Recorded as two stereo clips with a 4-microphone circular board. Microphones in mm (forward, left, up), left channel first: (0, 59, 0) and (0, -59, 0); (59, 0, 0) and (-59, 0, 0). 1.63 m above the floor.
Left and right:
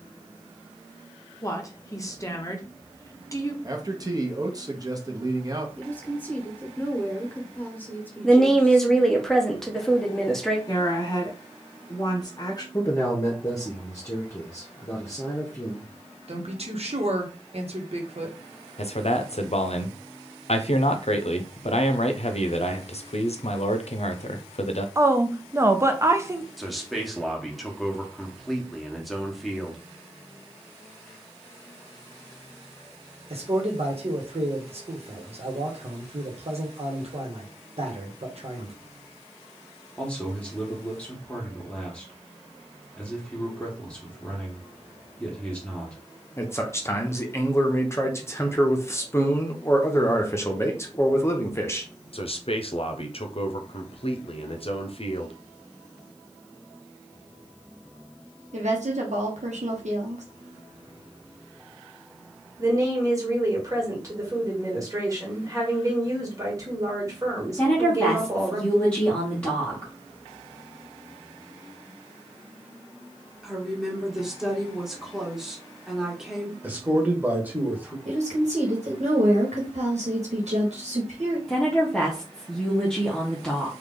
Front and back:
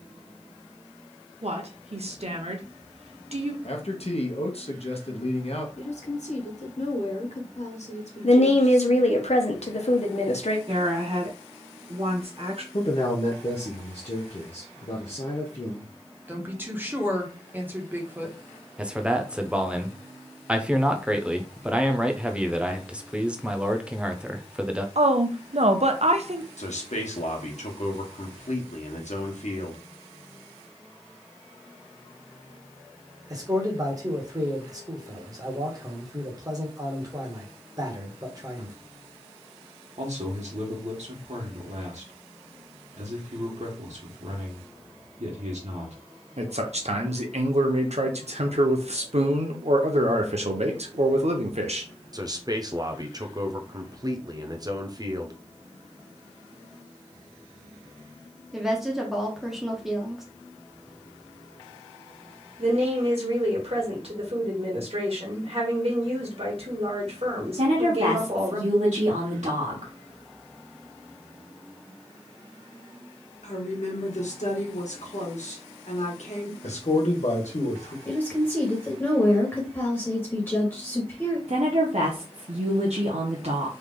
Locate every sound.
1.4 s a woman speaking: 155° left, 0.9 m
3.6 s a man speaking: 30° right, 0.9 m
5.8 s a woman speaking: 15° left, 1.2 m
8.2 s a woman speaking: 5° left, 0.9 m
10.7 s a woman speaking: 145° left, 1.4 m
12.7 s a man speaking: 30° left, 0.8 m
16.3 s a woman speaking: 110° right, 1.0 m
18.8 s a man speaking: 100° left, 0.6 m
24.9 s a woman speaking: 155° right, 0.6 m
26.6 s a man speaking: straight ahead, 1.0 m
33.3 s a man speaking: 120° right, 1.2 m
40.0 s a man speaking: 170° left, 1.2 m
46.4 s a man speaking: 160° left, 0.9 m
52.1 s a man speaking: 125° left, 0.6 m
58.5 s a woman speaking: 95° right, 0.9 m
62.6 s a woman speaking: 150° right, 1.6 m
67.6 s a woman speaking: 170° left, 1.1 m
73.4 s a woman speaking: 5° right, 1.1 m
76.6 s a man speaking: 15° right, 1.2 m
78.0 s a woman speaking: 70° right, 1.3 m
81.5 s a woman speaking: 175° left, 0.8 m